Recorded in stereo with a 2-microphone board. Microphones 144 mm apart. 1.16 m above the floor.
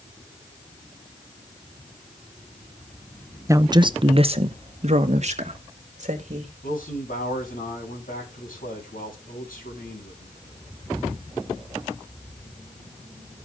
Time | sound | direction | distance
3.5 | a woman speaking | 20° right (ahead or behind) | 0.6 m
6.6 | a man speaking | 80° left | 10 m